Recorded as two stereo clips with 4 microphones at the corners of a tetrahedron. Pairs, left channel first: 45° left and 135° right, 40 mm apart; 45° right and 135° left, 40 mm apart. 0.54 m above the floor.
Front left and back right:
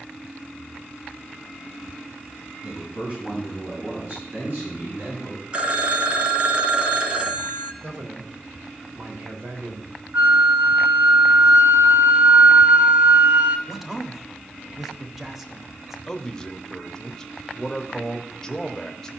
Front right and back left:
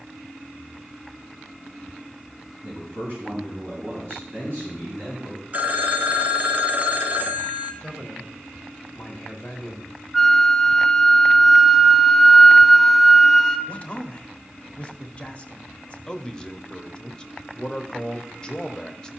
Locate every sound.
2.6 s a man speaking: 165° left, 4.5 m; by 5.4 s straight behind, 5 m
5.5 s a phone ringing: 165° left, 0.7 m
7.8 s a man speaking: 125° right, 2.5 m
10.1 s a flute: 135° right, 0.8 m
13.7 s a man speaking: 55° right, 0.9 m
16.1 s a man speaking: 5° right, 0.7 m